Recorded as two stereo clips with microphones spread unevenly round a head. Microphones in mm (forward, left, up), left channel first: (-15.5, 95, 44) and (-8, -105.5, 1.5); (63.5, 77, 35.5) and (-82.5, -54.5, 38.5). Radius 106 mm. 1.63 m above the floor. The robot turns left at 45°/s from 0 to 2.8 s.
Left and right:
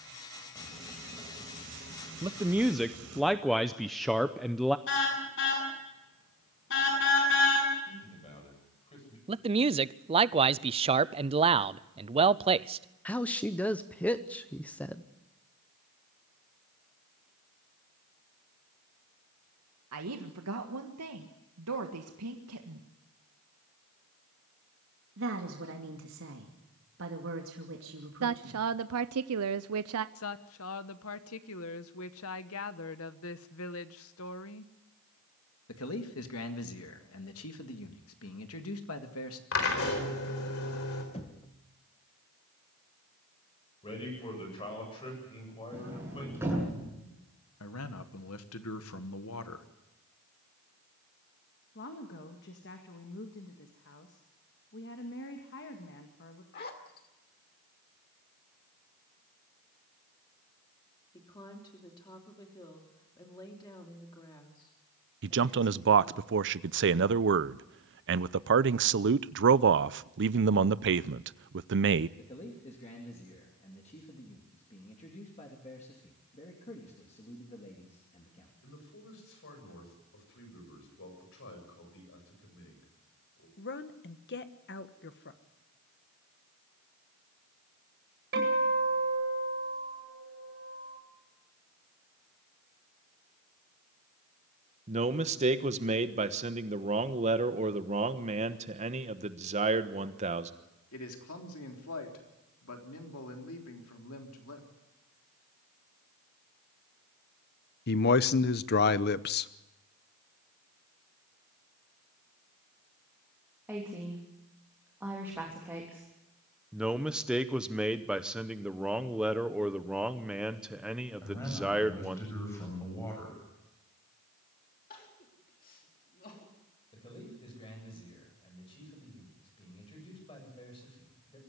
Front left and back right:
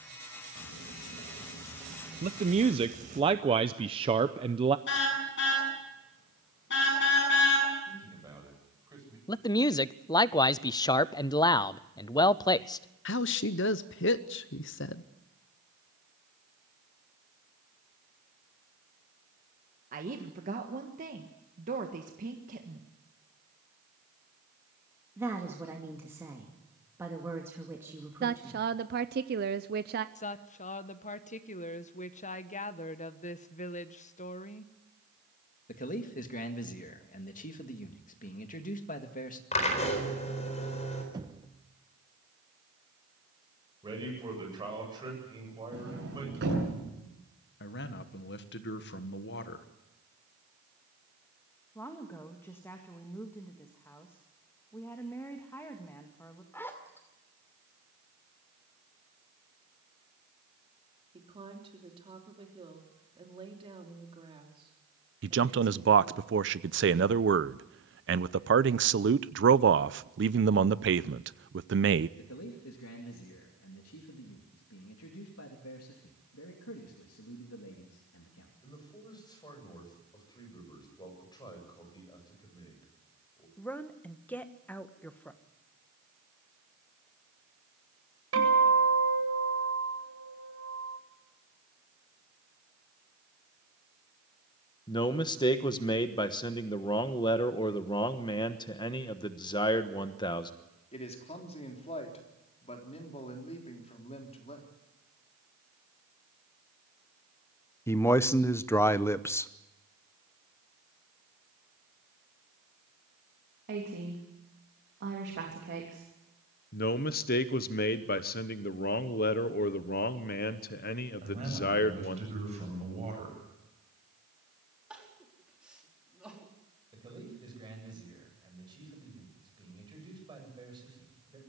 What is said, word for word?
Let the music likewise be sharp and loud. Thinking about it, Chris. Let the music likewise be sharp and loud and well placed. How she does pitch, he said. I even forgot one thing. Dorothy's pink kitten. That is what I mean to say, by the words for which you reproach me. Such are the particulars which I... Such are the particulars which I gathered of this village story. The Caliph, his Grand Vizier, and the chief of the eunuchs, being introduced by the fair... Ready for the trial trip? Inquired Quentin. I ran up and lifted her from the water. Long ago, just after we moved into this house, we had a married hired man for a... He climbed to the top of a hill and lay down in the grass. He jumped on his box before she could say another word, and with a parting salute drove off, leaving them on the pavement, with the maid... The Caliph, his Grand Vizier, and the chief of the eunuchs, being introduced by the fair sister, very courteously saluted the ladies and the count. In the forests far north of Three Rivers dwelt a tribe called the Atikamed. Run and get out your front. No mistake was made by sending the wrong letter or the wrong man to any of the desired one thousand. It is clumsy in flight, but nimble in leaping from limb to limb. He moistened his dry lips. eighteen. Irish batter cakes. No mistake was made by sending the wrong letter or the wrong man to any of the desired one from the water. The Caliph, his Grand Vizier, and the chief of the eunuchs, being introduced by the fair Sufi,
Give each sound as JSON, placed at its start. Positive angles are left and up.
{"t": 0.6, "sound": "frying", "azimuth_deg": 15, "distance_m": 4.5}
{"t": 2.2, "sound": "a man speaking", "azimuth_deg": -165, "distance_m": 0.5}
{"t": 4.9, "sound": "a car horn", "azimuth_deg": 65, "distance_m": 8.5}
{"t": 7.9, "sound": "a man speaking", "azimuth_deg": 150, "distance_m": 9.0}
{"t": 9.3, "sound": "a man speaking", "azimuth_deg": -30, "distance_m": 0.5}
{"t": 13.1, "sound": "a woman speaking", "azimuth_deg": 10, "distance_m": 0.7}
{"t": 19.9, "sound": "a woman speaking", "azimuth_deg": -85, "distance_m": 1.6}
{"t": 25.2, "sound": "a woman speaking", "azimuth_deg": -60, "distance_m": 2.5}
{"t": 28.2, "sound": "a woman speaking", "azimuth_deg": -95, "distance_m": 0.6}
{"t": 30.1, "sound": "a woman speaking", "azimuth_deg": 95, "distance_m": 1.1}
{"t": 35.7, "sound": "a man speaking", "azimuth_deg": 90, "distance_m": 1.9}
{"t": 39.5, "sound": "a drill", "azimuth_deg": 100, "distance_m": 4.0}
{"t": 41.1, "sound": "knocking", "azimuth_deg": 150, "distance_m": 1.5}
{"t": 43.8, "sound": "a man speaking", "azimuth_deg": 155, "distance_m": 9.5}
{"t": 45.7, "sound": "a sliding door", "azimuth_deg": -170, "distance_m": 7.5}
{"t": 47.6, "sound": "a man speaking", "azimuth_deg": 75, "distance_m": 1.6}
{"t": 51.8, "sound": "a woman speaking", "azimuth_deg": 120, "distance_m": 1.9}
{"t": 56.5, "sound": "a zipper", "azimuth_deg": 120, "distance_m": 2.5}
{"t": 61.1, "sound": "a woman speaking", "azimuth_deg": 160, "distance_m": 3.0}
{"t": 65.2, "sound": "a man speaking", "azimuth_deg": -115, "distance_m": 0.6}
{"t": 72.2, "sound": "a man speaking", "azimuth_deg": 35, "distance_m": 3.0}
{"t": 78.6, "sound": "a man speaking", "azimuth_deg": 110, "distance_m": 7.5}
{"t": 83.6, "sound": "a woman speaking", "azimuth_deg": 125, "distance_m": 1.5}
{"t": 88.3, "sound": "a guitar", "azimuth_deg": -130, "distance_m": 8.0}
{"t": 94.9, "sound": "a man speaking", "azimuth_deg": -25, "distance_m": 1.2}
{"t": 100.9, "sound": "a man speaking", "azimuth_deg": 100, "distance_m": 3.5}
{"t": 107.9, "sound": "a man speaking", "azimuth_deg": 120, "distance_m": 0.8}
{"t": 113.7, "sound": "a woman speaking", "azimuth_deg": -170, "distance_m": 3.5}
{"t": 116.7, "sound": "a man speaking", "azimuth_deg": 0, "distance_m": 1.1}
{"t": 121.2, "sound": "a man speaking", "azimuth_deg": 165, "distance_m": 8.0}
{"t": 124.9, "sound": "crying", "azimuth_deg": 135, "distance_m": 4.0}
{"t": 126.9, "sound": "a man speaking", "azimuth_deg": 155, "distance_m": 8.5}